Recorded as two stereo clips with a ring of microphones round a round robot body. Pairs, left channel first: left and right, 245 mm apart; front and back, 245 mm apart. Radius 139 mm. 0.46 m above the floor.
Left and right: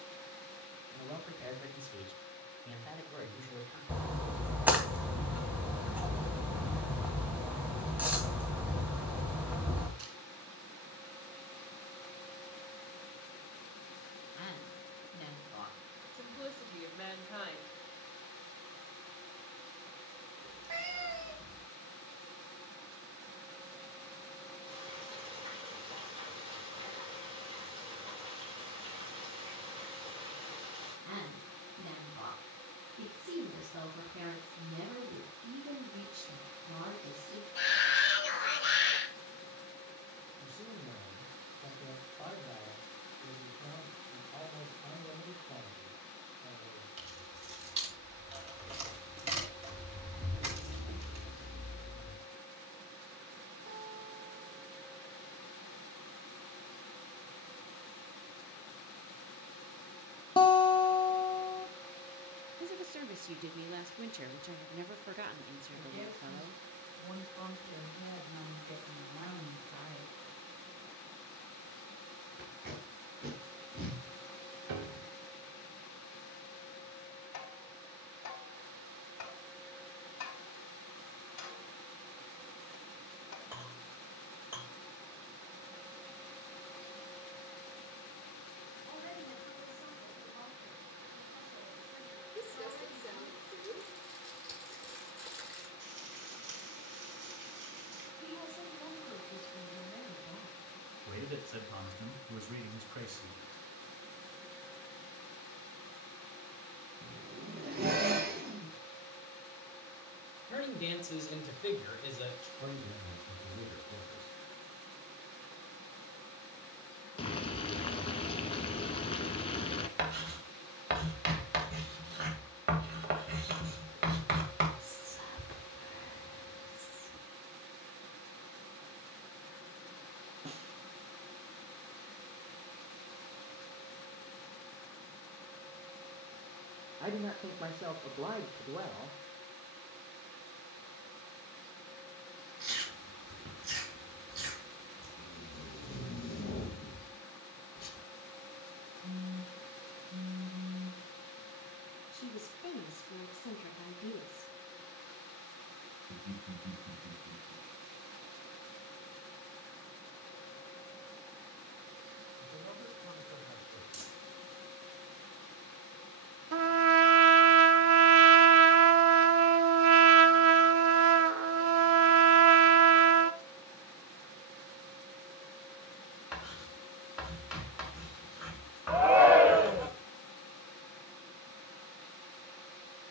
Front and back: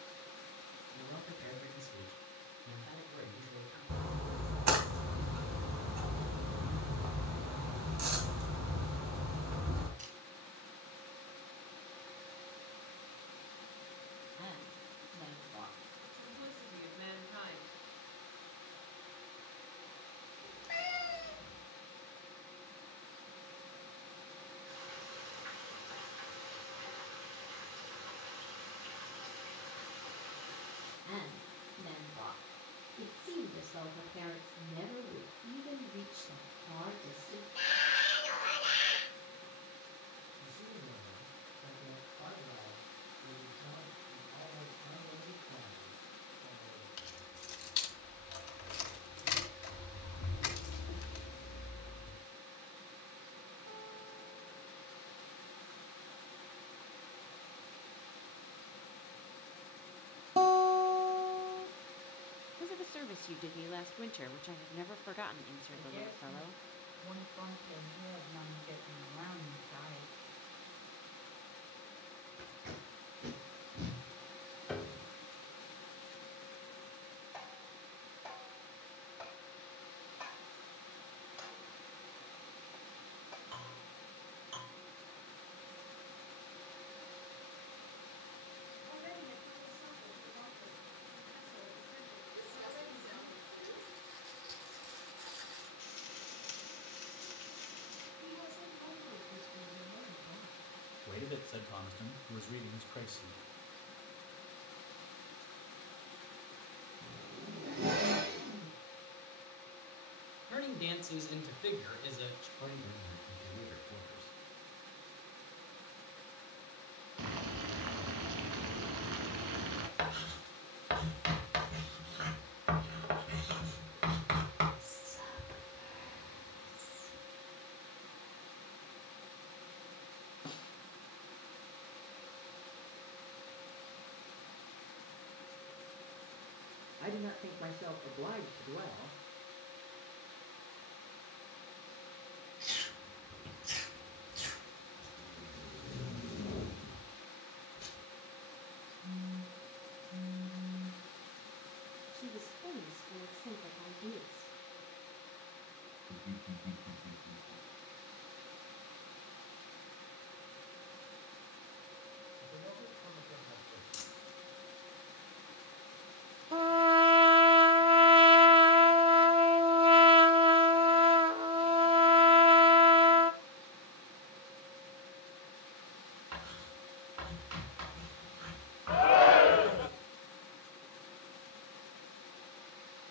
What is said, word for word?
Well prepared breakfast foods, and emphatic word usually accompanies them. And never thought. Simplicity of mankind. And never thought. It seemed as though her parents never would even reach that far distant. She soon learned that the bivalve would be found in almost unlimited quantities on Earth. Was it a service you did me last winter, which I have never forgotten? Answered the little fellow. One function here among the mountainside. Already had Palo Santo for vodka, and Peso for shrimp. This doesn't sound good. He has a number of good things in there, at that. Wait a bit, said Conniston, who was reading his price sheet. Turning dances into figure is a stranger into later quarters. I do not think myself obliged to dwell. She was famous for eccentric ideas. Okay, what was Conniston's next question?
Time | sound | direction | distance
0.9 | a man speaking | 160° right | 3.5 m
3.9 | a splash | 175° right | 3 m
10.0 | a camera shutter | 120° right | 1.8 m
14.4 | a woman speaking | 105° left | 3 m
16.1 | a woman speaking | 175° left | 5.5 m
20.4 | a cat meowing | 50° right | 3 m
24.7 | frying | 160° right | 6.5 m
31.1 | a woman speaking | 110° right | 4.5 m
37.5 | a shout | 55° left | 1.3 m
40.4 | a man speaking | 170° left | 4.5 m
47.0 | keys jangling | 25° right | 2.5 m
53.7 | a guitar | 160° right | 5.5 m
60.4 | a guitar | 140° left | 1.5 m
62.6 | a woman speaking | 80° right | 0.8 m
65.7 | a woman speaking | 95° right | 5.5 m
72.4 | tape being pulled | 140° right | 4 m
74.7 | a piano | 90° right | 1.1 m
77.3 | tapping | 95° left | 3.5 m
83.5 | a clink | 170° right | 7 m
88.9 | a woman speaking | 130° right | 6.5 m
92.3 | crumpling | 170° right | 8.5 m
95.8 | frying | 40° right | 4.5 m
98.2 | a woman speaking | 175° left | 6.5 m
101.1 | a man speaking | 70° right | 2.5 m
107.0 | a zipper | 135° right | 2 m
110.5 | a man speaking | 30° left | 2.0 m
112.6 | a man speaking | 50° right | 3.5 m
117.2 | boiling | 160° left | 1.1 m
120.0 | writing | 135° right | 2.5 m
124.8 | whispering | 125° right | 9 m
130.4 | a snare drum | 55° right | 0.8 m
137.0 | a man speaking | 155° right | 1.6 m
142.6 | chewing | 125° right | 5.5 m
145.2 | tape being pulled | 40° left | 1.8 m
149.0 | a phone buzzing | 145° right | 6 m
152.1 | a woman speaking | 100° left | 3.5 m
156.1 | laughter | 105° right | 5 m
162.4 | a man speaking | 120° right | 8 m
163.9 | crumpling | 20° right | 2.5 m
166.5 | a trumpet | 115° right | 0.8 m
176.3 | writing | 175° right | 6.5 m
178.9 | a shout | 10° right | 1.5 m